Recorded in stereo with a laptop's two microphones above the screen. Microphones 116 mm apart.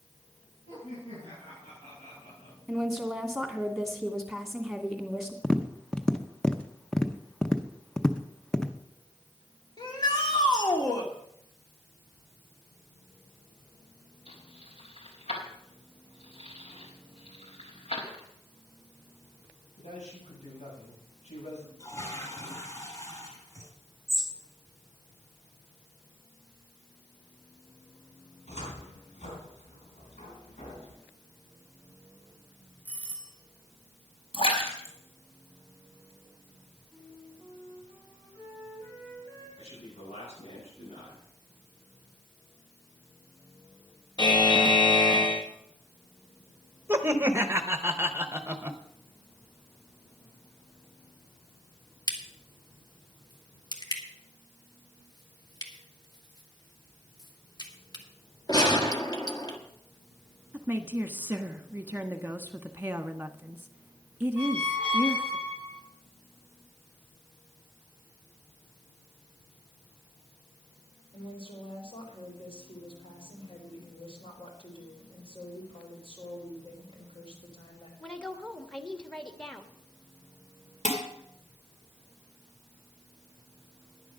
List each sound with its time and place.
0.7 s laughter: 65° left (ahead or behind), 6.5 m; by 2.6 s 80° left, 6 m
2.7 s a woman speaking: centre (ahead or behind), 2.5 m
5.4 s tapping: 5° left (ahead or behind), 0.7 m
9.8 s a shout: 40° left (ahead or behind), 1.8 m
14.3 s keys jangling: 65° left (ahead or behind), 4.5 m
19.8 s a man speaking: 80° left, 6.5 m
21.8 s a toilet flushing: 25° left (ahead or behind), 1.6 m
24.1 s a bird: centre (ahead or behind), 1.4 m
28.5 s a cupboard door: 80° left, 4.5 m
32.9 s a doorbell: 15° left (ahead or behind), 3.5 m
34.3 s a splash: 55° left (ahead or behind), 5 m
36.9 s a flute: 25° left (ahead or behind), 3.5 m
39.6 s a man speaking: 65° left (ahead or behind), 7.5 m
44.2 s a buzzer: 40° left (ahead or behind), 1.3 m
46.9 s laughter: 20° right (ahead or behind), 1.0 m
52.1 s a crack: 35° left (ahead or behind), 2 m
58.5 s a gunshot: 35° left (ahead or behind), 1.6 m
60.5 s a woman speaking: 20° right (ahead or behind), 1.3 m
64.4 s a squeak: 10° left (ahead or behind), 1.8 m
71.1 s a woman speaking: 55° left (ahead or behind), 4 m
78.0 s a woman speaking: 10° left (ahead or behind), 1.6 m
80.8 s dishes clattering: 85° left, 2.5 m